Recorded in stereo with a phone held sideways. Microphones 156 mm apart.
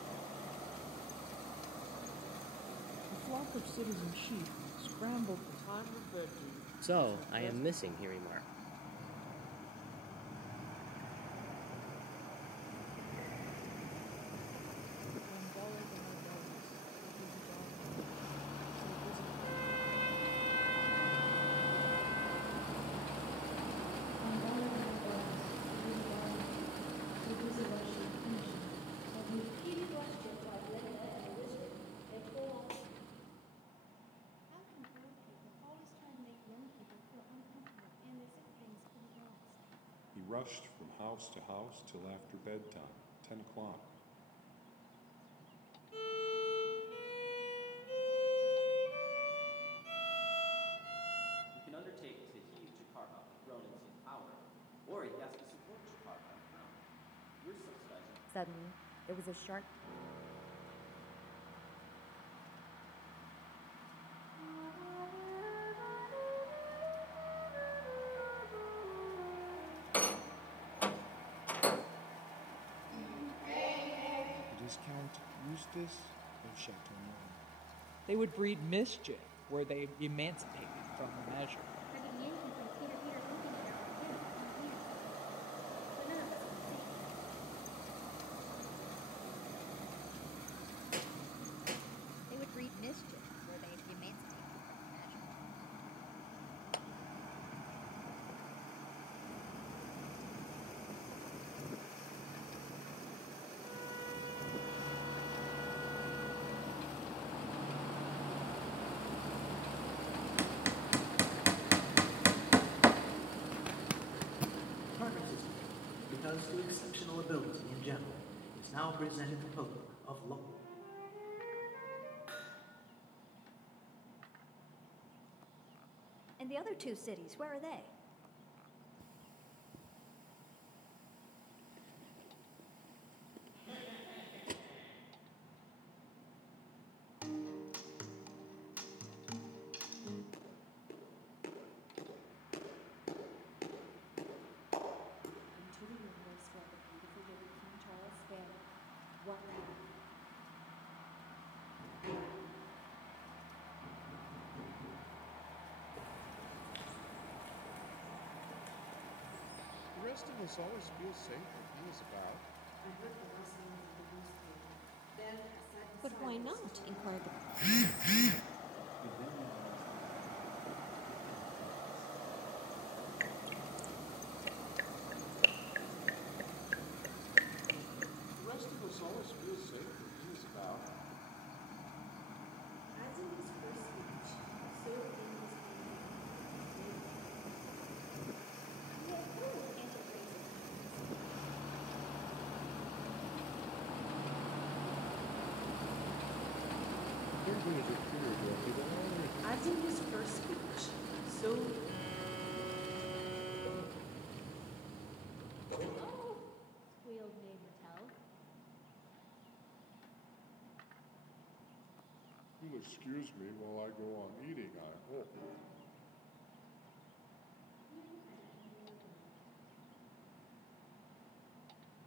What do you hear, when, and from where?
3.1 s a woman speaking: 35° right (ahead or behind), 1.4 m
5.5 s a woman speaking: 30° left (ahead or behind), 0.9 m
6.8 s a man speaking: 65° right (ahead or behind), 0.5 m
8.8 s breathing: 75° right (ahead or behind), 7.5 m
15.3 s a woman speaking: 35° left (ahead or behind), 0.7 m
19.4 s a trumpet: 45° left (ahead or behind), 5 m
24.2 s a woman speaking: 50° left (ahead or behind), 3 m
29.6 s a woman speaking: 40° left (ahead or behind), 6.5 m
32.7 s a snare drum: 45° left (ahead or behind), 1.3 m
34.5 s a woman speaking: 45° right (ahead or behind), 2 m
40.1 s a man speaking: 60° right (ahead or behind), 1.5 m
45.9 s a violin: 40° left (ahead or behind), 1.6 m
51.5 s a man speaking: centre (ahead or behind), 3.5 m
58.3 s a woman speaking: 15° left (ahead or behind), 0.8 m
59.8 s a piano: 50° right (ahead or behind), 8 m
64.4 s a flute: 25° right (ahead or behind), 1.9 m
69.9 s a rattle: 10° left (ahead or behind), 0.7 m
72.9 s singing: 65° right (ahead or behind), 5.5 m
74.5 s a man speaking: 50° right (ahead or behind), 0.8 m
78.1 s a woman speaking: 45° right (ahead or behind), 0.6 m
81.9 s a woman speaking: 70° left (ahead or behind), 4 m
90.9 s a gunshot: 60° right (ahead or behind), 1.4 m
92.3 s a woman speaking: 65° left (ahead or behind), 0.7 m
96.7 s a clap: 65° left (ahead or behind), 0.5 m
103.6 s a trumpet: 30° right (ahead or behind), 3.5 m
110.4 s hammering: 15° right (ahead or behind), 1.0 m
113.5 s a zipper: 10° right (ahead or behind), 0.7 m
115.0 s a man speaking: 10° left (ahead or behind), 4.5 m
120.5 s a flute: 65° right (ahead or behind), 4 m
122.3 s hammering: 10° right (ahead or behind), 4 m
126.4 s a woman speaking: 5° right (ahead or behind), 1.2 m
129.0 s cutlery clinking: 60° right (ahead or behind), 1.3 m
133.5 s laughter: 10° right (ahead or behind), 6 m
137.2 s a guitar: 10° right (ahead or behind), 2.5 m
140.3 s a clap: 70° left (ahead or behind), 4 m
145.6 s a woman speaking: 45° right (ahead or behind), 2.5 m
149.5 s tapping: 80° right, 7.5 m
155.9 s a bird: 10° left (ahead or behind), 2.5 m
159.9 s a man speaking: 75° left (ahead or behind), 1.2 m
162.8 s a woman speaking: 85° left, 3.5 m
166.0 s a woman speaking: 35° right (ahead or behind), 1.3 m
167.5 s a phone buzzing: 65° left (ahead or behind), 0.8 m
169.0 s a man speaking: 80° left, 3.5 m
173.2 s dripping: 20° right (ahead or behind), 0.5 m
178.4 s a man speaking: 35° left (ahead or behind), 3 m
183.0 s a woman speaking: 65° right (ahead or behind), 4.5 m
189.0 s a woman speaking: 50° left (ahead or behind), 4.5 m
197.3 s a man speaking: 65° left (ahead or behind), 1.5 m
199.4 s a woman speaking: centre (ahead or behind), 3 m
201.9 s a phone buzzing: 70° left (ahead or behind), 7.5 m
206.0 s a woman speaking: 5° left (ahead or behind), 2 m
212.6 s a man speaking: 60° left (ahead or behind), 1.4 m
215.3 s a piano: 80° right, 8 m
217.9 s a woman speaking: 25° right (ahead or behind), 9 m